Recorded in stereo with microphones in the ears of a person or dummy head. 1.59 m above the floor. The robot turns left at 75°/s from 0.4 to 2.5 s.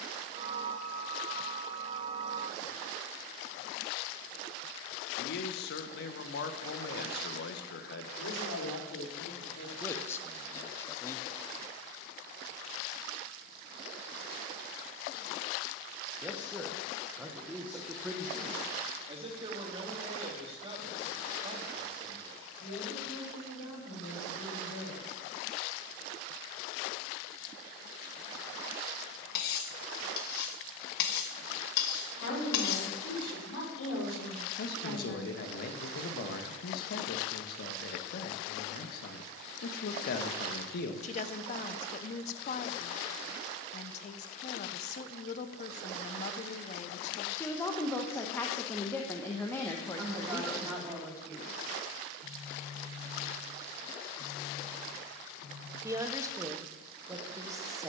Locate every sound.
5.2 s a man speaking: 55° left (ahead or behind), 1.4 m
8.2 s a man speaking: 70° left (ahead or behind), 3.5 m
9.8 s a man speaking: 20° left (ahead or behind), 1.2 m
16.2 s a man speaking: 10° right (ahead or behind), 1.4 m
19.1 s a man speaking: 30° right (ahead or behind), 2.5 m
22.6 s a woman speaking: 65° left (ahead or behind), 7 m
29.4 s cutlery clinking: 55° left (ahead or behind), 1.2 m
32.2 s a woman speaking: 60° left (ahead or behind), 5.5 m
34.6 s a man speaking: 50° left (ahead or behind), 1.5 m
41.0 s a woman speaking: 50° left (ahead or behind), 1.0 m
47.4 s a woman speaking: 10° left (ahead or behind), 1.2 m
50.0 s a woman speaking: 20° right (ahead or behind), 5 m
52.2 s a phone buzzing: 75° left (ahead or behind), 5 m
55.8 s a woman speaking: 10° right (ahead or behind), 1.3 m